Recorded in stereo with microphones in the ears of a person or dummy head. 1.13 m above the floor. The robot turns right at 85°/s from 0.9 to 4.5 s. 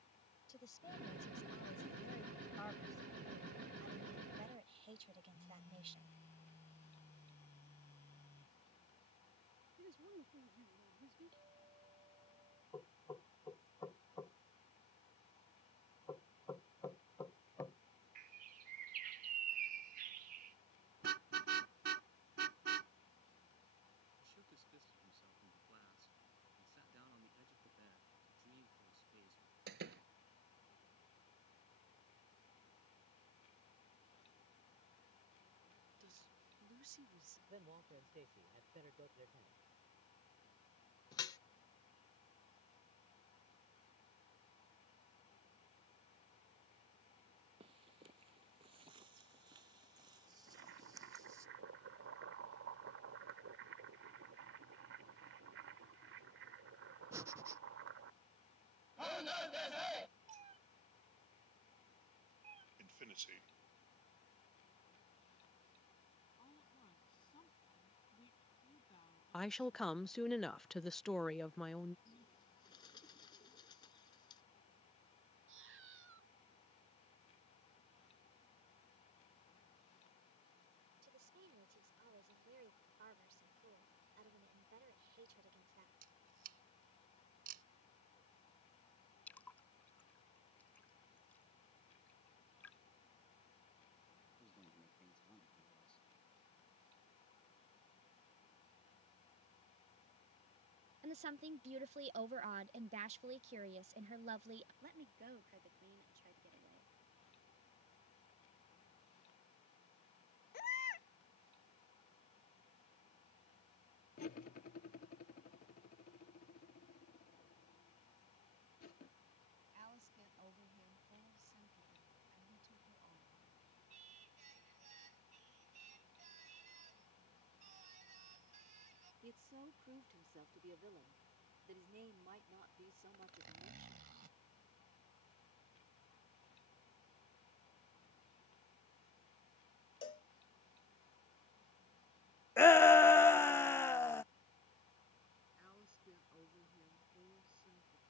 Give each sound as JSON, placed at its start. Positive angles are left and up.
{"t": 0.5, "sound": "a woman speaking", "azimuth_deg": 20}
{"t": 5.3, "sound": "a phone buzzing", "side_deg": 10}
{"t": 9.8, "sound": "a man speaking", "side_deg": -65}
{"t": 11.3, "sound": "a clink", "side_deg": -25}
{"t": 12.7, "sound": "knocking", "side_deg": 15}
{"t": 18.1, "sound": "a bird", "side_deg": -50}
{"t": 21.0, "sound": "a car horn", "side_deg": -65}
{"t": 24.2, "sound": "a man speaking", "side_deg": -70}
{"t": 29.7, "sound": "a door slam", "side_deg": -65}
{"t": 36.0, "sound": "a woman speaking", "side_deg": -65}
{"t": 37.5, "sound": "a man speaking", "side_deg": -40}
{"t": 41.1, "sound": "dripping", "side_deg": 20}
{"t": 47.6, "sound": "footsteps", "side_deg": -35}
{"t": 50.5, "sound": "boiling", "side_deg": -65}
{"t": 57.1, "sound": "breathing", "side_deg": -15}
{"t": 59.0, "sound": "a shout", "side_deg": -5}
{"t": 60.3, "sound": "a cat meowing", "side_deg": -30}
{"t": 62.8, "sound": "a man speaking", "side_deg": -35}
{"t": 66.4, "sound": "a woman speaking", "side_deg": 30}
{"t": 69.3, "sound": "a woman speaking", "side_deg": 5}
{"t": 72.0, "sound": "a bird", "side_deg": 25}
{"t": 75.5, "sound": "a cat meowing", "side_deg": -80}
{"t": 81.0, "sound": "a woman speaking", "side_deg": -60}
{"t": 86.0, "sound": "a camera shutter", "side_deg": -55}
{"t": 89.3, "sound": "a splash", "side_deg": 5}
{"t": 94.4, "sound": "a man speaking", "side_deg": 5}
{"t": 101.0, "sound": "a woman speaking", "side_deg": -40}
{"t": 104.8, "sound": "a woman speaking", "side_deg": -45}
{"t": 110.5, "sound": "a baby crying", "side_deg": 55}
{"t": 114.2, "sound": "cutlery clinking", "side_deg": 55}
{"t": 119.7, "sound": "a woman speaking", "side_deg": -45}
{"t": 123.9, "sound": "singing", "side_deg": -45}
{"t": 129.2, "sound": "a woman speaking", "side_deg": -45}
{"t": 133.1, "sound": "a zipper", "side_deg": -55}
{"t": 140.0, "sound": "a cowbell", "side_deg": 30}
{"t": 142.6, "sound": "a shout", "side_deg": 15}
{"t": 145.6, "sound": "a woman speaking", "side_deg": -10}